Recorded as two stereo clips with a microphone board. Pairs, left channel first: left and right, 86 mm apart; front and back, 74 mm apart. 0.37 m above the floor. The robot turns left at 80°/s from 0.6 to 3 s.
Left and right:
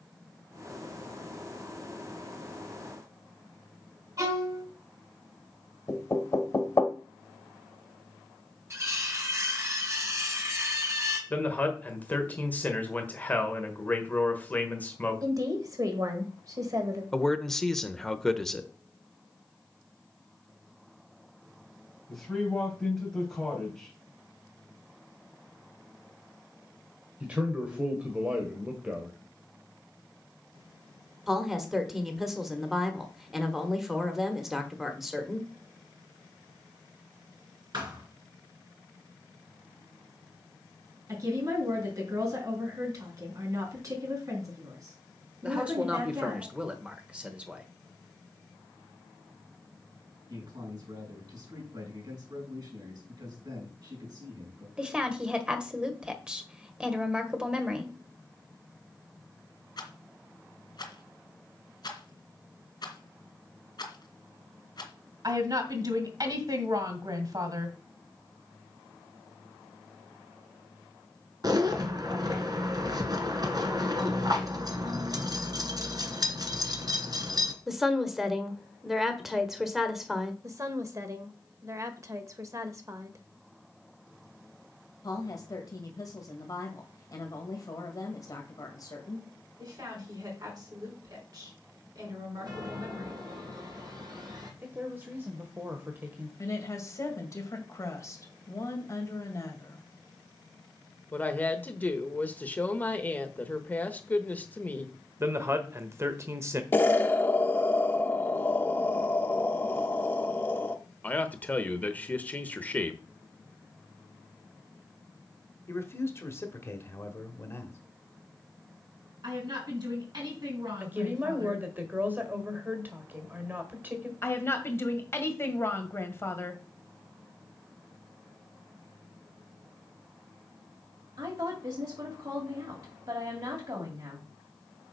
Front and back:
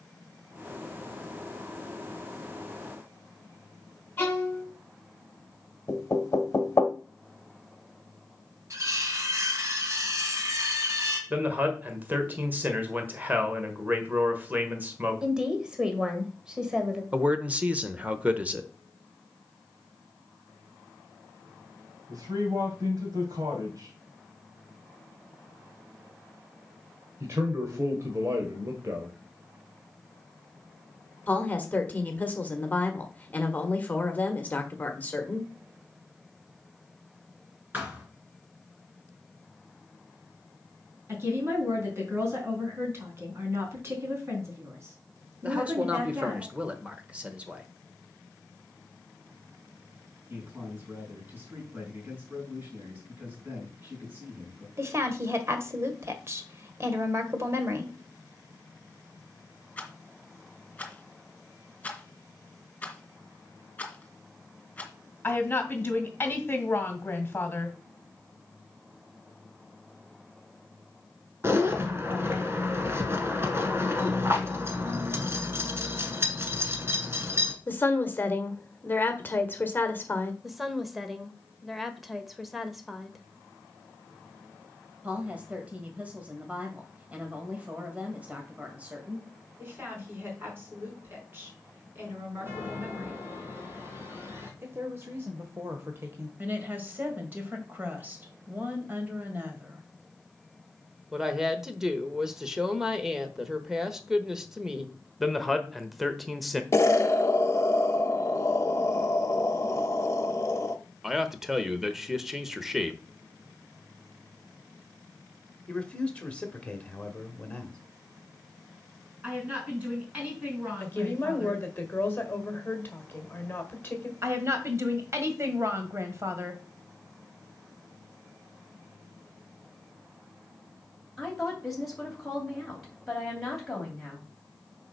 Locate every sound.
4.2 s a violin: 60° right, 2.5 m
5.9 s knocking: 40° left, 1.1 m
8.7 s cutlery clinking: 140° right, 1.7 m
11.3 s a man speaking: 140° left, 1.4 m
15.2 s a woman speaking: 105° right, 1.5 m
17.1 s a man speaking: 165° left, 0.8 m
22.1 s a man speaking: 170° left, 3 m
27.2 s a man speaking: 155° right, 1.4 m
31.3 s a woman speaking: 10° right, 1.3 m
37.7 s a thud: 115° right, 3 m
41.1 s a woman speaking: 130° right, 3.5 m
45.4 s a man speaking: 145° right, 1.2 m
50.3 s a man speaking: 115° right, 4.5 m
54.8 s a woman speaking: 165° right, 1.5 m
59.8 s a rattle: 70° left, 2 m
65.2 s a woman speaking: 60° right, 2.0 m
71.4 s a zipper: 125° right, 1.3 m
77.7 s a woman speaking: 5° right, 1.3 m
80.4 s a woman speaking: 95° right, 1.2 m
85.0 s a woman speaking: 115° left, 1.6 m
89.6 s a woman speaking: 125° right, 5 m
92.4 s a chime: 125° right, 2.5 m
94.6 s a woman speaking: 145° right, 1.1 m
96.4 s a woman speaking: 125° left, 2 m
101.1 s a woman speaking: 110° left, 1.0 m
105.2 s a man speaking: 90° right, 0.9 m
106.7 s an explosion: 35° left, 0.8 m
111.0 s a man speaking: 105° left, 0.8 m
115.7 s a man speaking: 60° left, 1.4 m
119.2 s a woman speaking: 110° right, 4.5 m
120.8 s a woman speaking: 40° right, 1.6 m
124.2 s a woman speaking: 140° left, 1.6 m
131.2 s a woman speaking: 90° right, 2.5 m